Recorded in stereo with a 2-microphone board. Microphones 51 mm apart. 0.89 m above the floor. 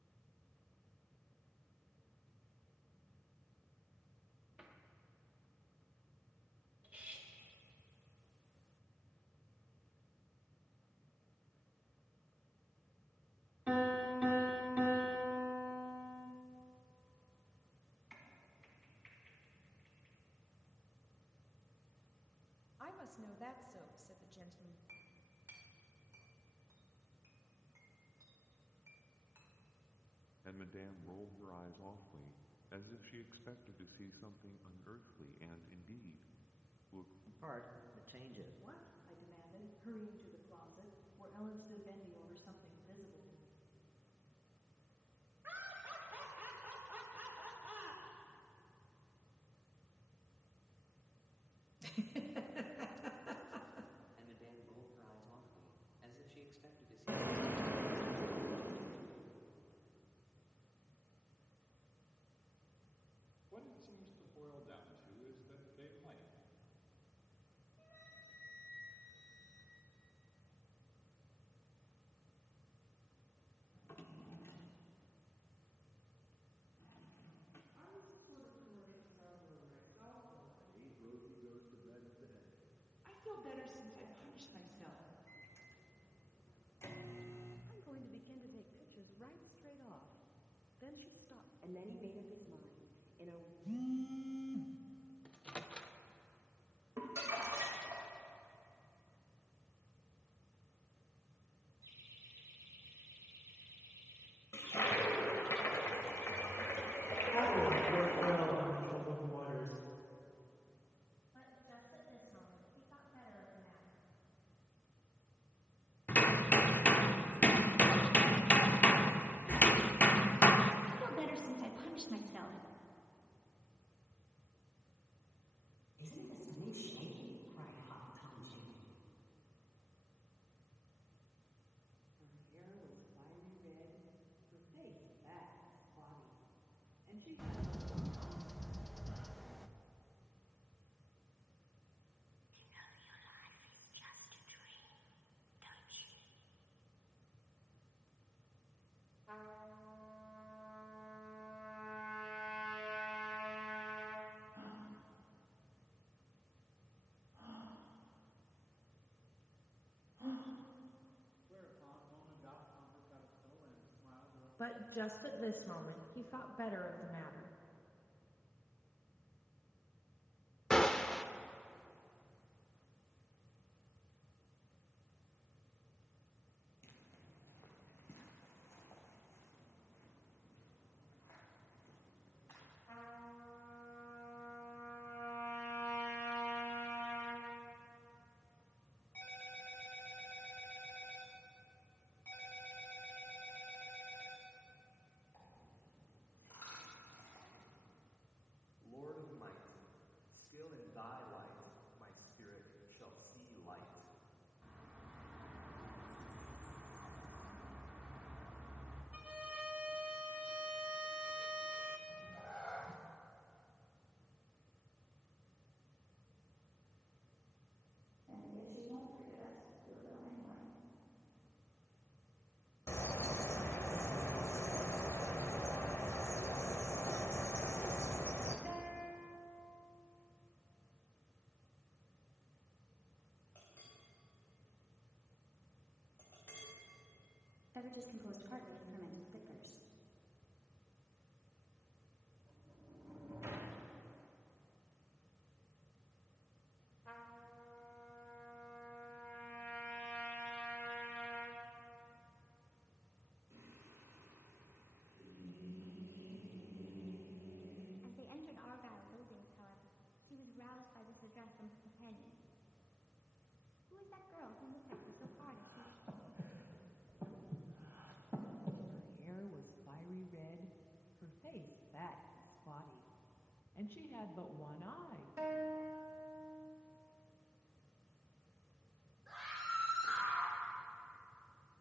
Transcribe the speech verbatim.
I must know that soap, said the gentleman. And Madame rolled her eyes awfully, as if she expected to see something unearthly, and indeed, looked hard the changes. What? I demanded, hurrying to the closet, where Ellen stood bending over something visible. And Madame rolled her eyes awfully, as if she expected to see something. What it seems to boil down to is that they fight. I feel better since I punched myself. I'm going to begin to take pictures right straight off. Then she stopped, and then he made up his mind. In a myself. Isn't this new shaking? Cried Hot Tommy Jenkins. Her hair was fiery red, her face fat and spotty, and she had a You know your life is just a dream, don't you? But just at this moment, he thought better of the matter. Lord of might, still in thy light, my spirit shall see light. And I guess you won't forget us, do it anyway. Beverages composed partly from fermented liquors. As they entered Argyle buildings, however, he was roused by this address from his companion. Who is that girl who looked at me so hard as she was fiery red, her face fat and spotty, and she had but one eye.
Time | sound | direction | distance
4.6 | a cupboard door | 20° right (ahead or behind) | 1.9 m
6.8 | cutlery clinking | 30° right (ahead or behind) | 1.9 m
13.7 | a piano | 35° right (ahead or behind) | 3 m
18.1 | a crack | 5° left (ahead or behind) | 2.5 m
22.8 | a woman speaking | 10° left (ahead or behind) | 1.0 m
24.9 | a clink | 70° right (ahead or behind) | 1.8 m
30.4 | a man speaking | 35° left (ahead or behind) | 0.5 m
37.3 | a man speaking | 40° right (ahead or behind) | 0.9 m
38.6 | a woman speaking | 35° left (ahead or behind) | 1.5 m
45.4 | laughter | 40° right (ahead or behind) | 1.5 m
51.8 | a giggle | 10° right (ahead or behind) | 1.2 m
54.2 | a man speaking | centre (ahead or behind) | 2.5 m
57.1 | an explosion | 45° right (ahead or behind) | 2.5 m
63.5 | a man speaking | 20° left (ahead or behind) | 2.5 m
67.8 | a flute | 35° left (ahead or behind) | 5 m
73.8 | a drawer | 55° left (ahead or behind) | 1.1 m
77.7 | a woman speaking | 50° right (ahead or behind) | 3 m
80.6 | a man speaking | 70° right (ahead or behind) | 1.3 m
83.0 | a woman speaking | 20° left (ahead or behind) | 3 m
85.3 | a microwave | 75° left (ahead or behind) | 1.6 m
87.7 | a woman speaking | 40° left (ahead or behind) | 0.8 m
91.6 | a woman speaking | 45° right (ahead or behind) | 1.4 m
93.6 | a phone buzzing | centre (ahead or behind) | 1.1 m
95.2 | a microwave | 20° left (ahead or behind) | 0.7 m
97.0 | crumpling | 85° right | 2.5 m
101.8 | laughter | 70° right (ahead or behind) | 1.0 m
104.5 | a toilet flushing | 75° left (ahead or behind) | 2 m
107.3 | a woman speaking | 70° left (ahead or behind) | 4 m
111.3 | a woman speaking | 45° left (ahead or behind) | 4.5 m
116.1 | hammering | 30° left (ahead or behind) | 0.6 m
120.8 | a woman speaking | 20° right (ahead or behind) | 1.8 m
126.0 | a woman speaking | 80° left | 3.5 m
132.2 | a woman speaking | 65° right (ahead or behind) | 3 m
137.4 | a bird | 5° left (ahead or behind) | 0.6 m
142.5 | whispering | 35° right (ahead or behind) | 1.0 m
149.3 | a trumpet | centre (ahead or behind) | 1.9 m
154.5 | a gasp | 65° right (ahead or behind) | 5.5 m
161.5 | a man speaking | 35° right (ahead or behind) | 1.7 m
164.6 | a woman speaking | 55° left (ahead or behind) | 1.1 m
170.7 | a gunshot | 15° left (ahead or behind) | 0.5 m
176.8 | footsteps | 50° left (ahead or behind) | 1.6 m
182.9 | a trumpet | 70° left (ahead or behind) | 4.5 m
189.1 | a ringtone | 40° left (ahead or behind) | 2.5 m
195.3 | a dropped coin | 45° left (ahead or behind) | 6 m
198.8 | a man speaking | 55° left (ahead or behind) | 2 m
204.6 | a bird | 35° right (ahead or behind) | 1.9 m
209.1 | a violin | 30° right (ahead or behind) | 1.1 m
212.1 | a cat meowing | 25° left (ahead or behind) | 1.4 m
218.3 | a woman speaking | 70° right (ahead or behind) | 4.5 m
222.9 | a bird | 65° left (ahead or behind) | 1.1 m
228.7 | a guitar | 30° right (ahead or behind) | 3.5 m
233.6 | a clink | 50° left (ahead or behind) | 3.5 m
237.7 | a woman speaking | 70° right (ahead or behind) | 2 m
242.4 | a sliding door | 70° right (ahead or behind) | 1.4 m
247.1 | a trumpet | 30° left (ahead or behind) | 1.8 m
253.5 | singing | 80° right | 4.5 m
258.0 | a woman speaking | 45° left (ahead or behind) | 1.2 m
264.9 | breathing | 50° right (ahead or behind) | 1.7 m
268.9 | a woman speaking | 50° left (ahead or behind) | 0.9 m
275.4 | a guitar | 65° right (ahead or behind) | 2 m
279.3 | a scream | 20° right (ahead or behind) | 3 m